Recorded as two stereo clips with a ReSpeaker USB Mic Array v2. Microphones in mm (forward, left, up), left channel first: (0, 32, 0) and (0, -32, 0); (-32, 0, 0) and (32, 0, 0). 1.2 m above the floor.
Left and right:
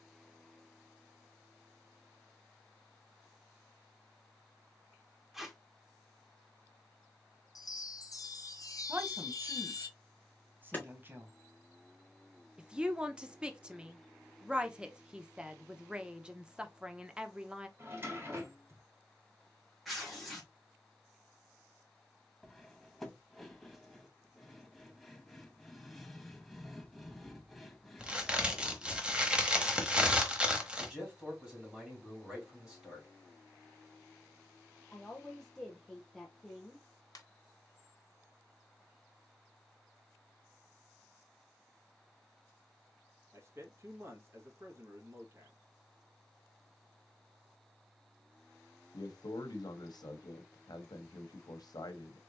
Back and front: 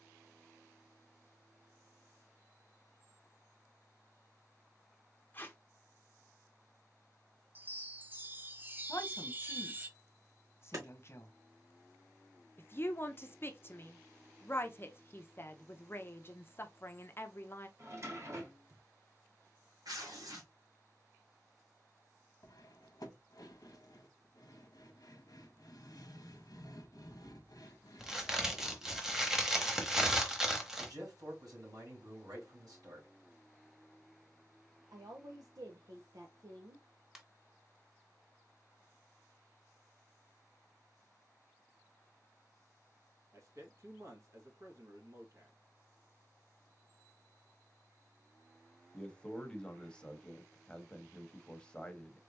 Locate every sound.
5.3 s tape being pulled: 170° right, 0.9 m
7.5 s a chime: 60° left, 0.6 m
8.9 s a woman speaking: 145° right, 0.9 m
10.7 s hammering: 25° left, 1.7 m
12.6 s a woman speaking: 160° right, 0.6 m
17.8 s a drawer: 35° right, 2 m
19.9 s tearing paper: straight ahead, 1.9 m
22.4 s cutlery clinking: straight behind, 0.9 m
28.0 s a crack: 60° right, 1.0 m
30.8 s a man speaking: 15° right, 3 m
34.9 s a woman speaking: 5° left, 0.7 m
37.1 s a ringtone: 80° left, 0.9 m
43.3 s a man speaking: 40° right, 1.6 m
48.9 s a man speaking: 105° left, 1.0 m